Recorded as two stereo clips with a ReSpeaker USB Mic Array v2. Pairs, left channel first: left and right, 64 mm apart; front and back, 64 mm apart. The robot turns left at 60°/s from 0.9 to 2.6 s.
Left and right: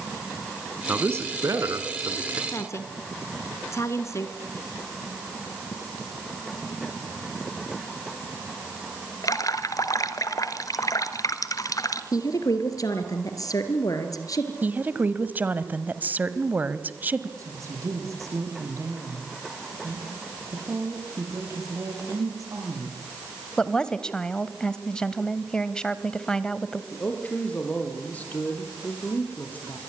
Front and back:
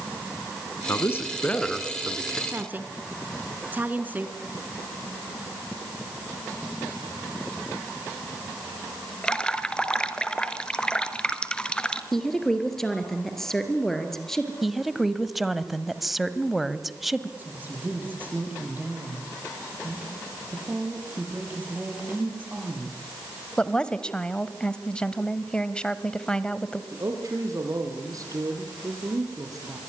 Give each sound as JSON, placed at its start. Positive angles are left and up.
{"t": 0.9, "sound": "a man speaking", "azimuth_deg": -35, "distance_m": 2.5}
{"t": 2.5, "sound": "a woman speaking", "azimuth_deg": 125, "distance_m": 2.5}
{"t": 9.2, "sound": "dripping", "azimuth_deg": 75, "distance_m": 1.5}
{"t": 12.1, "sound": "a woman speaking", "azimuth_deg": 85, "distance_m": 4.0}
{"t": 14.6, "sound": "a woman speaking", "azimuth_deg": -95, "distance_m": 1.3}
{"t": 17.4, "sound": "a woman speaking", "azimuth_deg": -120, "distance_m": 8.0}
{"t": 23.6, "sound": "a woman speaking", "azimuth_deg": 45, "distance_m": 1.1}
{"t": 26.9, "sound": "a woman speaking", "azimuth_deg": 155, "distance_m": 6.0}